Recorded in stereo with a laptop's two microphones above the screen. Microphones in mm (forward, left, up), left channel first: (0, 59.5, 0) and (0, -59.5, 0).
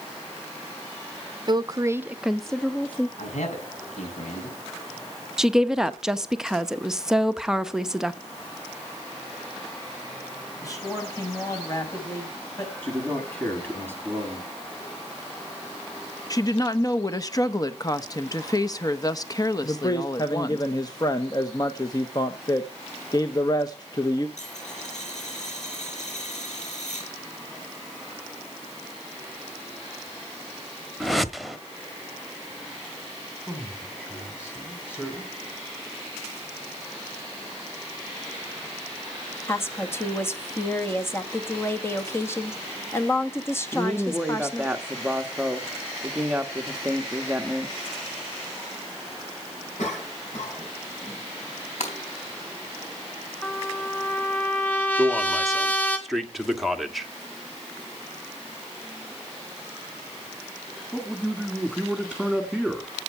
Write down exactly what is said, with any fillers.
It will create a considerable... I have it, King Commander. She gave it up just because it was so powerfully seductive. The storm came on rapidly, but... She did not care to ask why. She did not know what a struggle it cost him to face her thus carelessly all at once. The priest, having given his friend as much as he thought fit, gave the rest to the youth. Passepartout was furious at the delay they occasioned and longed to discharge his parchment. You needn't worry about that, said Bosco, looking up with a faint resentment. Go on, my son. Straight to the cottage. What would you do if he were to turn up here?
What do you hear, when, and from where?
1.5 s a woman speaking: 40° right (ahead or behind), 0.6 m; by 3.1 s 15° left (ahead or behind), 1.0 m
3.2 s a man speaking: 75° left (ahead or behind), 6 m
5.4 s a woman speaking: 5° right (ahead or behind), 0.8 m
10.6 s a man speaking: 30° left (ahead or behind), 5.5 m
12.8 s a man speaking: 15° left (ahead or behind), 6 m
16.3 s a woman speaking: 30° left (ahead or behind), 1.0 m
19.6 s a man speaking: 35° left (ahead or behind), 0.8 m
24.4 s a dropped coin: 75° left (ahead or behind), 8 m
31.0 s a whoosh: centre (ahead or behind), 1.2 m
33.5 s a man speaking: 15° left (ahead or behind), 2.5 m
39.5 s a woman speaking: 20° left (ahead or behind), 1.6 m
43.7 s a woman speaking: 5° right (ahead or behind), 1.3 m
49.8 s a cough: 85° left, 7 m
51.8 s breaking glass: 75° left (ahead or behind), 3.5 m
53.4 s a trumpet: 15° left (ahead or behind), 3 m
55.0 s a man speaking: centre (ahead or behind), 1.9 m
60.9 s a man speaking: 5° left (ahead or behind), 1.8 m